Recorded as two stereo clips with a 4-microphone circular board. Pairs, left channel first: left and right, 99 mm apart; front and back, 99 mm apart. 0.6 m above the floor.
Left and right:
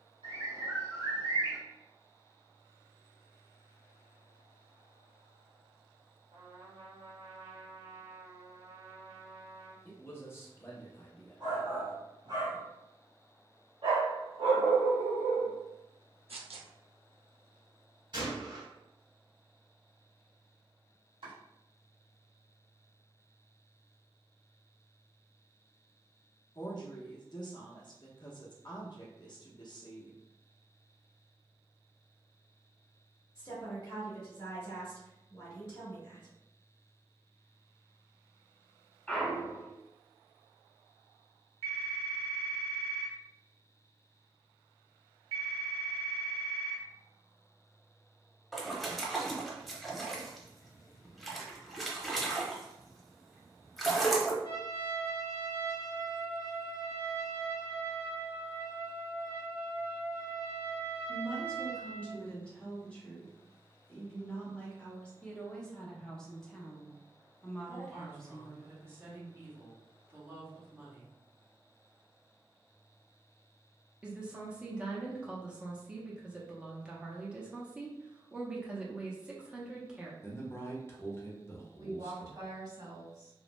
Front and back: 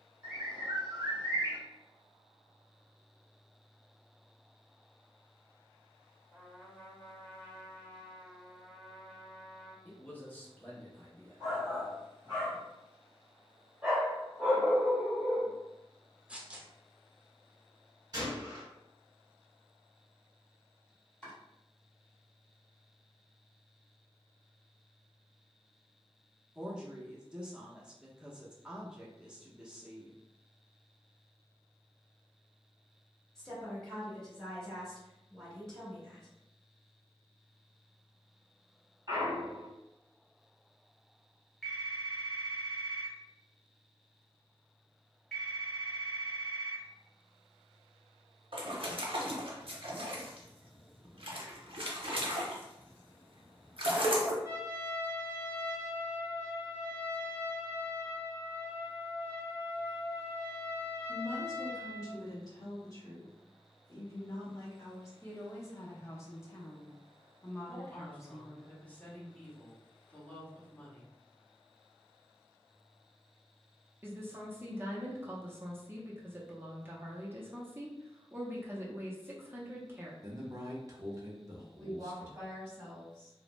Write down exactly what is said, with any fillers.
It was a splendid idea. Forgery is dishonest because its object is to deceive. Stepmother counted with his eyes, asked, "Why do you tell me that?" You might as well come to it and tell the truth. You do not like ours. He had always had a house in town, a model art salon, a besetting evil, the love of money. Is the Sancy diamond called the Sancy because it belonged to Harley de Sancy, or because it weighs six hundred carats? Then the bride told him the whole story. We walked by ourselves.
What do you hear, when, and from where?
0.2 s a bird: 120° right, 1.7 m
6.3 s a trumpet: 80° right, 0.7 m
9.8 s a man speaking: 55° left, 0.7 m
11.4 s a shout: 105° right, 1.9 m
13.8 s a dog barking: 100° right, 1.0 m
16.3 s tearing paper: 100° right, 0.6 m
18.1 s a gunshot: 125° right, 1.6 m
21.2 s chopping: 80° right, 1.7 m
26.6 s a woman speaking: 105° left, 0.8 m
33.4 s a woman speaking: 85° left, 1.3 m
39.1 s a clunk: 165° left, 1.1 m
41.6 s a phone ringing: 85° right, 1.0 m
48.5 s a splash: straight behind, 0.6 m
54.4 s a trumpet: 130° left, 1.2 m
61.1 s a woman speaking: 20° left, 1.4 m
65.2 s a woman speaking: 15° left, 0.7 m
67.7 s a woman speaking: 60° right, 0.9 m
74.0 s a woman speaking: 155° right, 0.6 m
80.2 s a man speaking: 145° left, 0.8 m
81.8 s a woman speaking: 115° right, 2.0 m